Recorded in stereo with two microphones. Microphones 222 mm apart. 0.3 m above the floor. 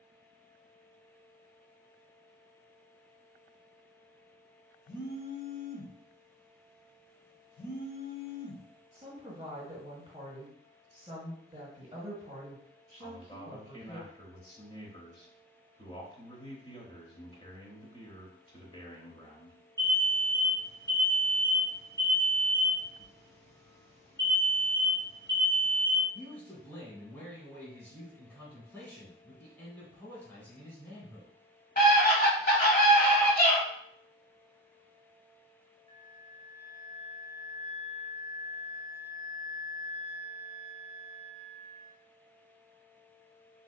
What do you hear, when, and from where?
4.9 s a phone buzzing: 45° left (ahead or behind), 0.8 m
8.9 s a woman speaking: 30° right (ahead or behind), 1.1 m
13.0 s a man speaking: 25° left (ahead or behind), 0.9 m
19.8 s an alarm: 15° left (ahead or behind), 1.8 m
26.1 s a man speaking: 10° left (ahead or behind), 1.4 m
31.8 s a scream: 45° left (ahead or behind), 1.5 m
35.9 s a flute: 25° left (ahead or behind), 0.7 m